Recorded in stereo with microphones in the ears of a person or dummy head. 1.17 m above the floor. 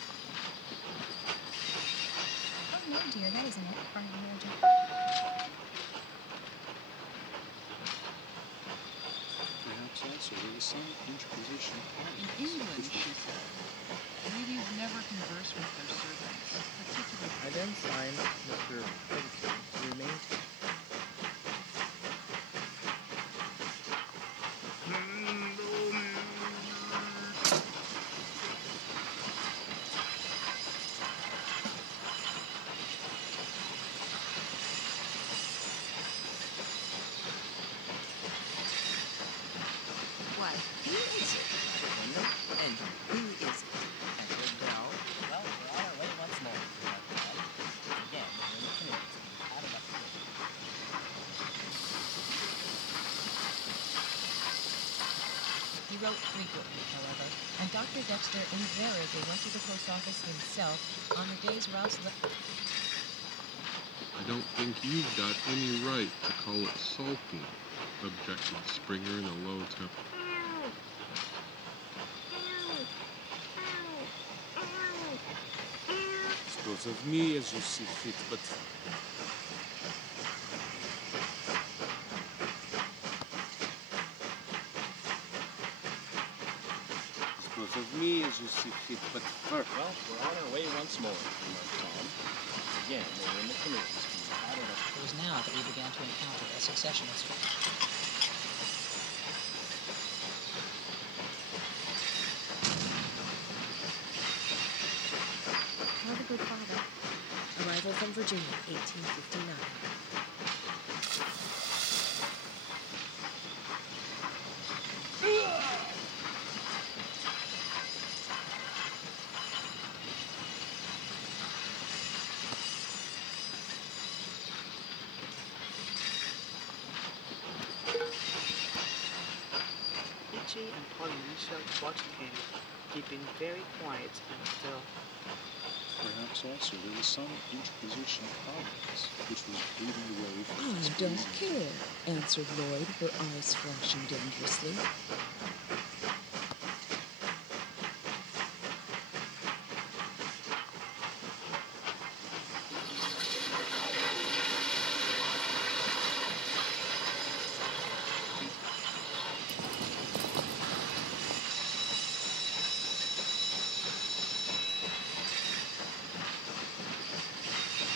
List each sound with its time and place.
2.7 s a woman speaking: 70° left (ahead or behind)
4.6 s a piano: 5° right (ahead or behind)
9.6 s a man speaking: 50° left (ahead or behind)
12.2 s a woman speaking: 10° right (ahead or behind)
17.4 s a man speaking: 20° left (ahead or behind)
24.8 s singing: 50° left (ahead or behind)
27.4 s a door slam: 80° right
31.6 s a snare drum: 75° right (ahead or behind)
40.4 s a woman speaking: 70° left (ahead or behind)
45.3 s a man speaking: 40° left (ahead or behind)
51.7 s frying: 75° left (ahead or behind)
55.9 s a woman speaking: 70° right (ahead or behind)
61.1 s knocking: 75° right (ahead or behind)
64.1 s a man speaking: 5° left (ahead or behind)
70.0 s a cat meowing: 45° left (ahead or behind)
76.5 s a man speaking: 5° right (ahead or behind)
87.4 s a man speaking: 15° left (ahead or behind)
89.7 s a man speaking: 35° right (ahead or behind)
95.0 s a man speaking: 30° right (ahead or behind)
97.4 s dishes clattering: 40° left (ahead or behind)
102.6 s an explosion: 85° right
106.0 s a woman speaking: 85° right
107.6 s a woman speaking: 40° left (ahead or behind)
111.0 s a splash: 65° right (ahead or behind)
115.2 s a scream: 35° right (ahead or behind)
127.6 s dishes clattering: 5° right (ahead or behind)
130.3 s a man speaking: 5° right (ahead or behind)
136.0 s a man speaking: 30° left (ahead or behind)
140.6 s a woman speaking: 25° left (ahead or behind)
152.7 s a toilet flushing: 5° left (ahead or behind)
159.5 s footsteps: 45° right (ahead or behind); by 161.4 s 60° right (ahead or behind)
161.5 s a bell: 5° left (ahead or behind)